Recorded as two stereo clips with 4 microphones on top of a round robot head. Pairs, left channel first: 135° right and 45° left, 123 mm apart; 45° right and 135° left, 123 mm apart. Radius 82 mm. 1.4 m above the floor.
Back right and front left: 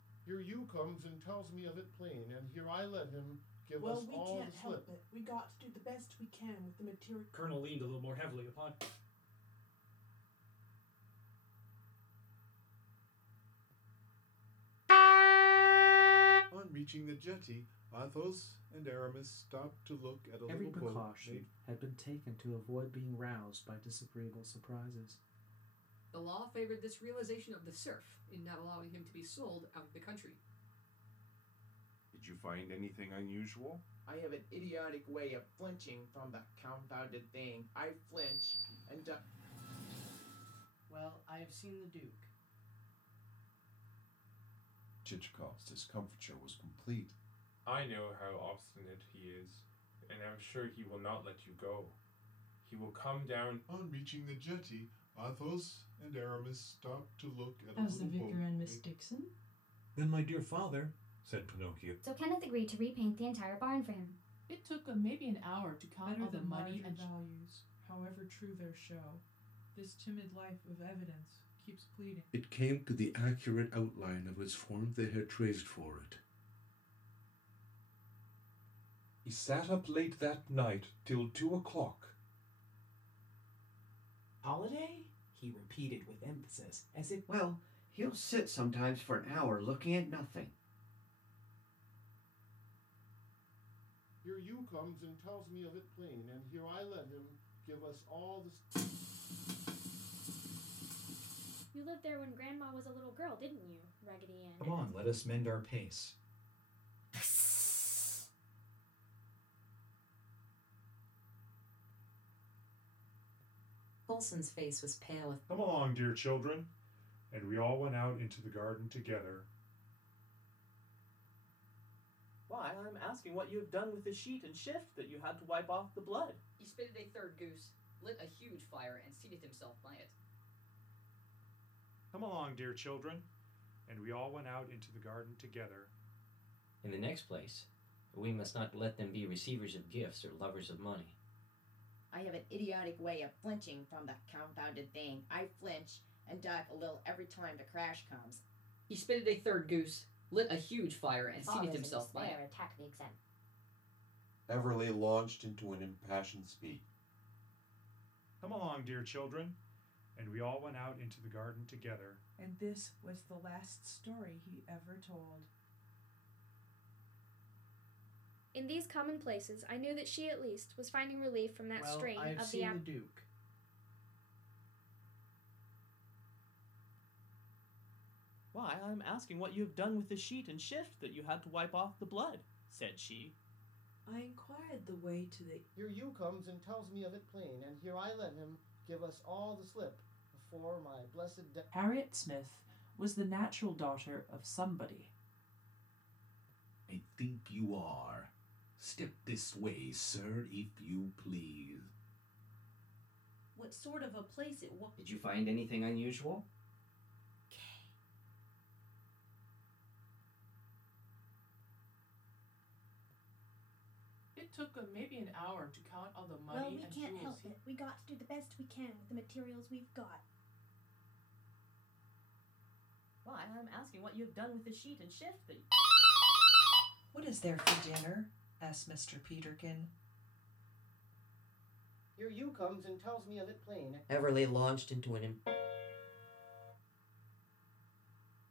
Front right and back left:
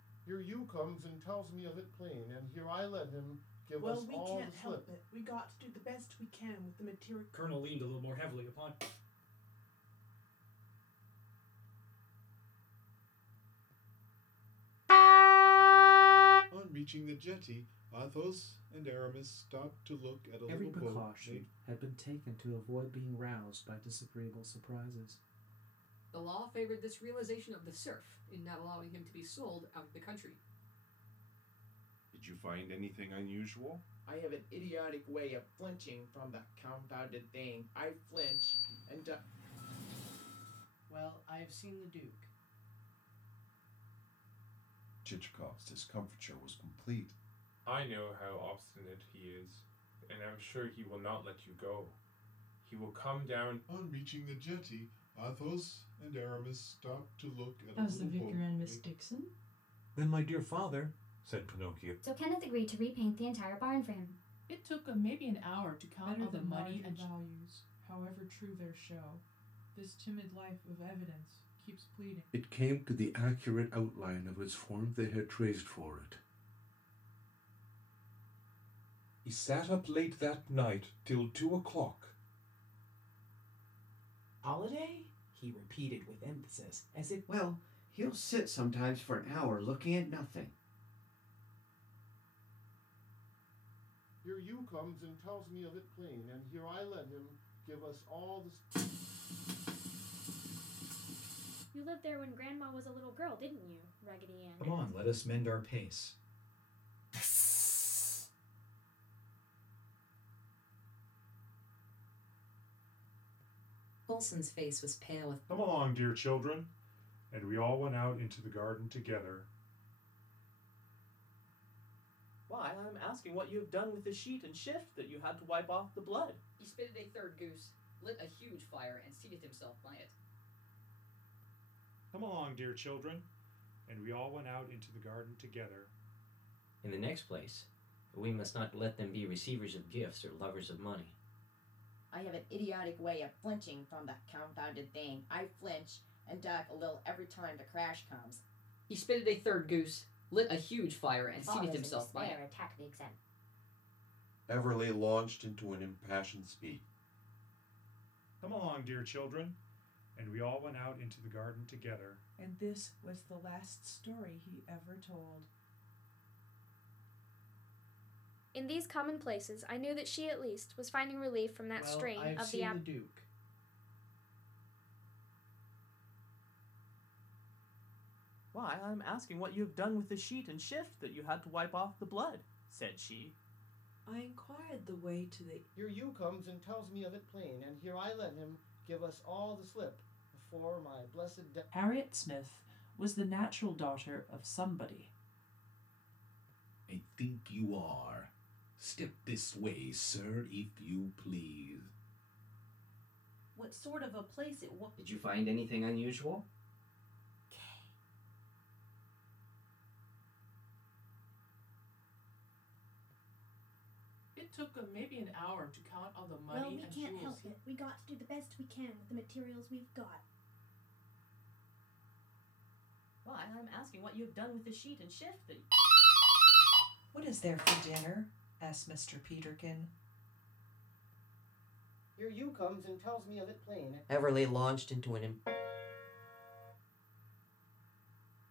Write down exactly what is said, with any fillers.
Here you comes and tells me of it plain, and here I let him give well, us we all can't the slip. Help it. We got to do the best we can with the material. Colonel leaned a little more heavily upon. On reaching the jetty, Athos and Aramis stopped to look at a Every little boat. Every precaution had been taken to avoid being roused by disagreeable surprises. The law favored this realization of the serf in not allowing him to be sold out of the country. Did you find anything unusual? I have an idiotic way of flinching from the confounded thing. I flinch and duck. Well, I have seen the Duke. Chichikov's discomfiture was complete. I know how obstinate he is, and I'm sure he will not let you go. He will come down. On reaching the jetty, Athos and Aramis stopped to look at a little boat. As the vicar and Miss Dixon? Then, my dear father, said Pinocchio. So Kenneth agreed to repaint the entire barn for him. It took him maybe an hour to count all the money and values, however true their show. This timid life of evidence keeps pleading. It came to the accurate outline of its form they had traced for it. He sat up late that night till two o'clock. Holiday? He repeated with emphasis, as if... Well, he'll sit sometimes for an hour looking at nothing. Here you comes and tells me of it plain, and here I let him give us all the... You lived there when Grandma was a little girl, didn't you, Raggedy Ann? Come on, let us mend our pace. Coulson's face was pale with... Come along, dear children. And we all went out into the garden together. Why, I'm asking what you have done with the sheet and shift that you had to wipe off the blood. He spitted a third goose, lit a huge fire, and seated himself by it. Come along, dear children. And we all went out into the garden together. In the next place, we must not let them be receivers of gifts or lovers of money. I have an idiotic way of flinching from the confounded thing. I flinch and duck a little every time the crash comes. He spitted a third goose, lit a huge fire, and seated himself by it. Attack the exam. Everleigh launched into an impassioned speech. Come along, dear children. And we all went out into the garden together. And this was the last story he ever told. In these commonplaces, I knew that she, at least, was finding relief from that well, strain I've of the... Well, I've seen the Duke. Why, I'm asking what you have done with the sheet and shift that you had to wipe off the blood, said she. I inquired the way to the... Here you comes and tells me of it plain, and here I let him give us all the slip before my blessed... De- Harriet Smith was the natural daughter of somebody. I think you are. Step this way, sir, if you please. What sort of a place it was? Did you find anything unusual? Okay. It took uh, maybe an hour to count all the money and jewels. Well, we can't help it. We got to do the best we can with the materials we've got. Why, I'm asking what you've done with the sheet and shift that... What is there for dinner? Asked Mister Peterkin. Here you comes and tells me of it plain. Everleigh launched into an... Imp-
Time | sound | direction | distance
0.3 | a man speaking | 115° right | 0.9 m
3.8 | a woman speaking | 75° right | 1.3 m
7.3 | a man speaking | 55° right | 1.5 m
8.8 | a snare drum | 95° left | 0.5 m
14.9 | a trumpet | 120° right | 0.6 m
16.5 | a man speaking | 120° left | 0.7 m
20.5 | a man speaking | 130° left | 0.5 m
26.1 | a man speaking | 90° right | 1.0 m
32.1 | a man speaking | 155° left | 0.5 m
34.1 | a woman speaking | 70° right | 1.1 m
38.2 | a sliding door | 30° right | 1.3 m
40.9 | a man speaking | 25° right | 1.5 m
45.0 | a man speaking | 85° right | 0.7 m
47.7 | a man speaking | straight behind | 1.0 m
53.7 | a man speaking | 40° right | 1.7 m
57.8 | a woman speaking | 175° left | 1.1 m
60.0 | a man speaking | 60° left | 0.6 m
62.0 | a woman speaking | 30° right | 1.2 m
64.5 | a woman speaking | 10° right | 1.0 m
66.0 | a woman speaking | 175° right | 1.1 m
72.3 | a man speaking | 150° right | 0.6 m
79.2 | a man speaking | 65° right | 1.3 m
84.4 | a woman speaking | 170° right | 0.9 m
87.3 | a man speaking | 55° right | 0.9 m
94.2 | a man speaking | 110° right | 0.7 m
98.7 | a running tap | 160° right | 0.6 m
101.7 | a woman speaking | 95° left | 0.6 m
104.6 | a man speaking | 45° right | 1.5 m
107.1 | a hiss | 50° right | 1.0 m
114.1 | a woman speaking | 65° right | 1.6 m
115.5 | a man speaking | 70° right | 1.3 m
122.5 | a man speaking | 60° right | 1.4 m
126.6 | a man speaking | 45° right | 1.6 m
132.1 | a man speaking | 135° left | 0.5 m
136.8 | a man speaking | 85° right | 1.1 m
142.1 | a woman speaking | 100° right | 1.2 m
148.9 | a man speaking | 5° left | 0.5 m
151.3 | a woman speaking | 75° right | 1.2 m
154.5 | a man speaking | 65° right | 1.4 m
158.4 | a man speaking | 45° right | 0.7 m
162.4 | a woman speaking | 25° right | 1.3 m
168.6 | a woman speaking | 40° left | 0.5 m
171.8 | a man speaking | 25° right | 1.6 m
178.5 | a man speaking | 115° right | 0.5 m
184.1 | a woman speaking | 135° right | 0.8 m
185.8 | a man speaking | 10° right | 0.8 m
191.7 | a woman speaking | 15° right | 1.2 m
196.9 | a man speaking | 65° right | 1.1 m
203.6 | a woman speaking | 150° right | 0.9 m
205.0 | a man speaking | 175° left | 1.1 m
207.5 | whispering | 60° left | 0.5 m
214.4 | a woman speaking | 50° right | 1.7 m
216.5 | a woman speaking | 155° left | 0.9 m
223.2 | a man speaking | 30° right | 1.2 m
225.7 | a doorbell | 135° left | 0.8 m
227.1 | a woman speaking | 80° right | 1.5 m
232.2 | a man speaking | 50° right | 1.5 m
234.1 | a man speaking | 135° right | 0.8 m
235.5 | a piano | 110° right | 0.6 m